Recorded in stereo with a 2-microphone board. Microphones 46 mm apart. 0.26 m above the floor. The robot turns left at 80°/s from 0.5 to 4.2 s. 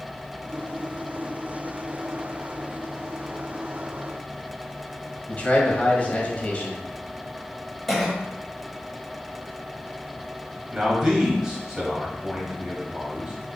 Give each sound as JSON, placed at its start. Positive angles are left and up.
{"t": 5.3, "sound": "a man speaking", "side_deg": 25, "distance_m": 1.5}
{"t": 7.9, "sound": "a cough", "side_deg": 0, "distance_m": 1.0}
{"t": 10.7, "sound": "a man speaking", "side_deg": -15, "distance_m": 1.0}